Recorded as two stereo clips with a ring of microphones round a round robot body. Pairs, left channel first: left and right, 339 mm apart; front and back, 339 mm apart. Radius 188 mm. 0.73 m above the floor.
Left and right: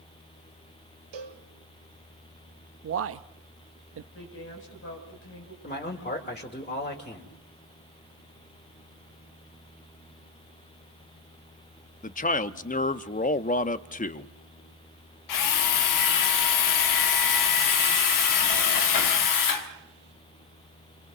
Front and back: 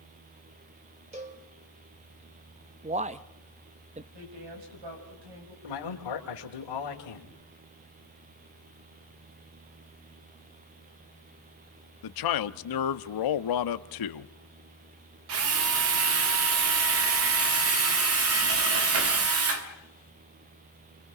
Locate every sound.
1.1 s a cowbell: 110° right, 3 m
2.8 s a man speaking: 115° right, 0.9 m
4.1 s a woman speaking: 150° left, 5.5 m
5.6 s a man speaking: 20° left, 2.5 m
12.0 s a man speaking: 25° left, 1.0 m
15.3 s a drill: 125° left, 1.6 m